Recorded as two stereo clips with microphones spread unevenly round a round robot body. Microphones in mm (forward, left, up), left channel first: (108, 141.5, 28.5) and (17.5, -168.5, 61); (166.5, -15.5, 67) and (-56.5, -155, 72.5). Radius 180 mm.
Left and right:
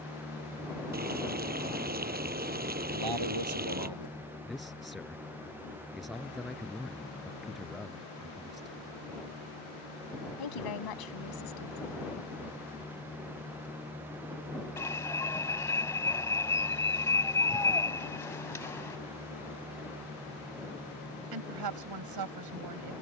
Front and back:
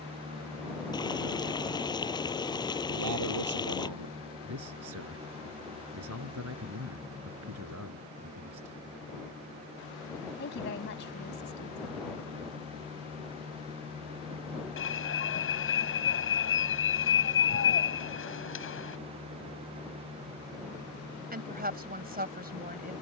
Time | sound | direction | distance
0.9 | boiling | 45° right | ?
2.9 | a man speaking | 145° right | ?
4.5 | a man speaking | 165° left | ?
10.4 | a woman speaking | 90° left | ?
14.8 | an alarm | 10° right | ?
21.3 | a woman speaking | 90° right | ?